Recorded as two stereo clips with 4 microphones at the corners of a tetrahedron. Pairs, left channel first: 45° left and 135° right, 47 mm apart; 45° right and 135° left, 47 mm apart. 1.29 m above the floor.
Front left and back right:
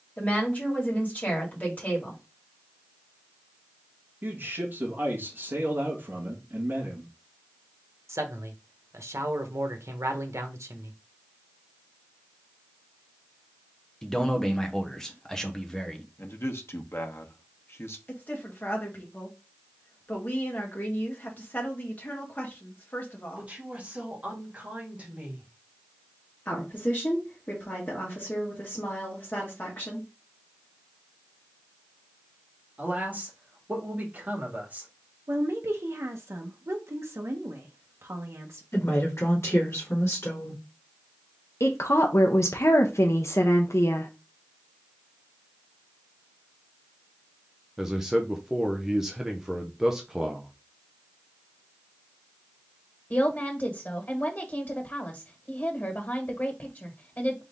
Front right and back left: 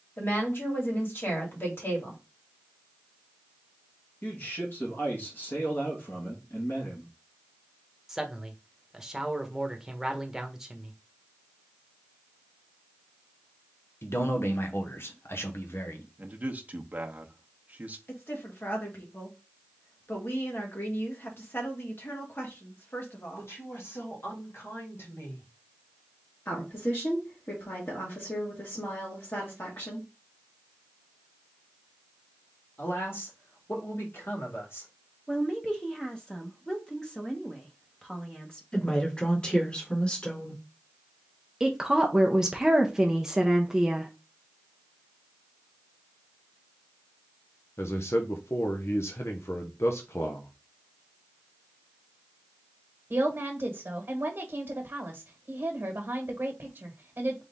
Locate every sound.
0.2 s a woman speaking: 10° right, 2.5 m
4.2 s a man speaking: 85° right, 1.7 m
8.1 s a man speaking: 145° right, 1.1 m
14.0 s a man speaking: 30° right, 1.0 m
16.2 s a man speaking: 80° left, 0.9 m
18.1 s a woman speaking: 5° right, 1.6 m
23.4 s a woman speaking: 70° right, 2.5 m
26.4 s a woman speaking: 5° right, 2 m
32.8 s a man speaking: 75° right, 2 m
35.3 s a woman speaking: 120° right, 0.9 m
38.7 s a woman speaking: 15° left, 2 m
41.6 s a woman speaking: 60° left, 0.7 m
47.8 s a man speaking: 50° right, 0.7 m
53.1 s a woman speaking: 95° left, 1.4 m